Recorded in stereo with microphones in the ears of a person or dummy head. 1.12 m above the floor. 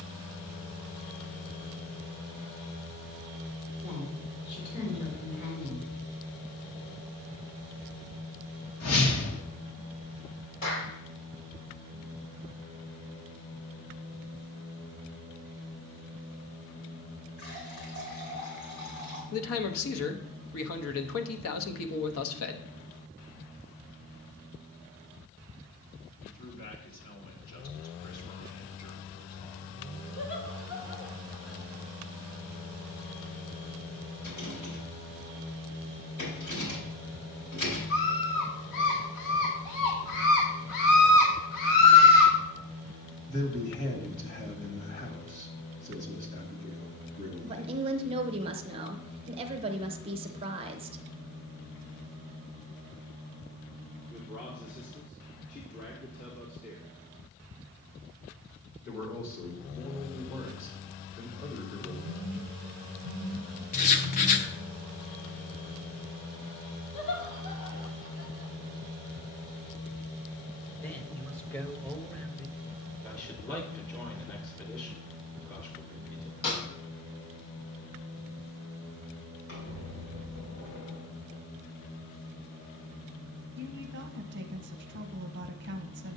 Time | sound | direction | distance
3.8 | a woman speaking | 35° left (ahead or behind) | 3.5 m
8.8 | a whoosh | 75° left (ahead or behind) | 1.1 m
10.6 | a clap | 55° left (ahead or behind) | 3.5 m
17.4 | a running tap | 65° left (ahead or behind) | 3.5 m
19.3 | a man speaking | 80° left | 0.9 m
26.2 | a man speaking | 75° left (ahead or behind) | 2.5 m
30.2 | laughter | 60° left (ahead or behind) | 2.5 m
34.2 | a rattle | 75° left (ahead or behind) | 3.5 m
37.9 | a scream | 70° left (ahead or behind) | 1.3 m
43.3 | a man speaking | 55° left (ahead or behind) | 1.8 m
47.4 | a woman speaking | 30° right (ahead or behind) | 0.8 m
54.1 | a man speaking | 65° left (ahead or behind) | 2.5 m
58.9 | a man speaking | 45° left (ahead or behind) | 3 m
62.0 | a phone buzzing | 60° left (ahead or behind) | 3.5 m
63.7 | writing | 40° left (ahead or behind) | 1.0 m
66.9 | laughter | 65° left (ahead or behind) | 2.5 m
70.8 | a man speaking | 5° left (ahead or behind) | 0.9 m
73.0 | a man speaking | 15° left (ahead or behind) | 3.5 m
76.4 | a snare drum | 30° left (ahead or behind) | 4 m
79.5 | a squeak | 70° left (ahead or behind) | 4.5 m
83.5 | a woman speaking | 55° right (ahead or behind) | 0.8 m